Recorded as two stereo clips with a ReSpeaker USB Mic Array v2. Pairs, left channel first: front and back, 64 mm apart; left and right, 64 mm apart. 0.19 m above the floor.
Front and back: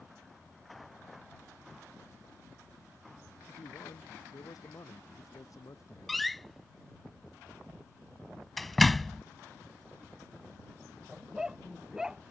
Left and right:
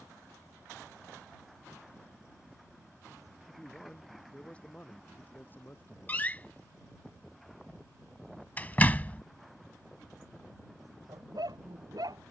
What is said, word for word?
If you run, you'll make the money. You've got so much to do.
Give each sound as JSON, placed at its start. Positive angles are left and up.
{"t": 3.5, "sound": "a man speaking", "azimuth_deg": 5}
{"t": 6.1, "sound": "a door slam", "azimuth_deg": 90}
{"t": 11.1, "sound": "a dog barking", "azimuth_deg": -100}